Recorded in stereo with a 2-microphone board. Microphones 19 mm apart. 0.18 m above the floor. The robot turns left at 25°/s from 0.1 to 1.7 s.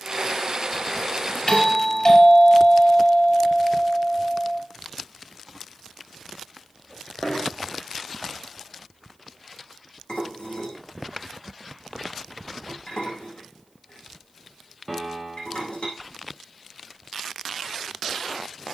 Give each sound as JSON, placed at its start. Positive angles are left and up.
{"t": 1.5, "sound": "a doorbell", "side_deg": 45, "distance_m": 5.5}
{"t": 7.2, "sound": "a dropped coin", "side_deg": 80, "distance_m": 4.0}
{"t": 10.1, "sound": "dishes clattering", "side_deg": 70, "distance_m": 7.0}
{"t": 14.9, "sound": "a piano", "side_deg": 10, "distance_m": 4.5}